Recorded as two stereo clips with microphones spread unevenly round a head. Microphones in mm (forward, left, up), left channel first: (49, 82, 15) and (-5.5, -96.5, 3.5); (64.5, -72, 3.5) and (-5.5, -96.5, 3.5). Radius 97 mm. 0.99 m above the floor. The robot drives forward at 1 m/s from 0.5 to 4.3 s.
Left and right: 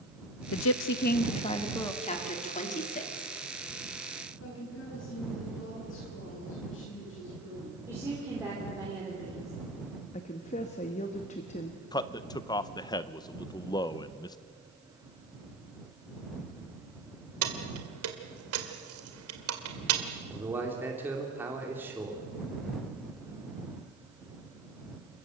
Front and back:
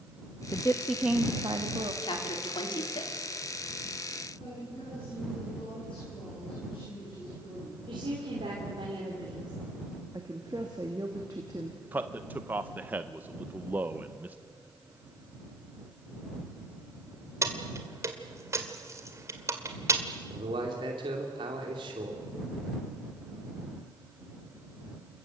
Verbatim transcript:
The gypsy came to Scarborough. Chapter twenty-six. Steve came back with my other goodies. I confess I never took him. Cut that took off the head was a little low and missed. Otherwise, their turtle power is short.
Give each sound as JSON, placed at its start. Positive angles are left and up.
{"t": 0.5, "sound": "a woman speaking", "azimuth_deg": 75, "distance_m": 0.8}
{"t": 2.0, "sound": "a woman speaking", "azimuth_deg": 15, "distance_m": 3.0}
{"t": 4.4, "sound": "a woman speaking", "azimuth_deg": 50, "distance_m": 10.0}
{"t": 7.9, "sound": "a woman speaking", "azimuth_deg": 175, "distance_m": 3.5}
{"t": 10.1, "sound": "a woman speaking", "azimuth_deg": 130, "distance_m": 1.0}
{"t": 11.9, "sound": "a man speaking", "azimuth_deg": 140, "distance_m": 0.6}
{"t": 17.4, "sound": "keys jangling", "azimuth_deg": -110, "distance_m": 2.0}
{"t": 20.3, "sound": "a man speaking", "azimuth_deg": 175, "distance_m": 3.0}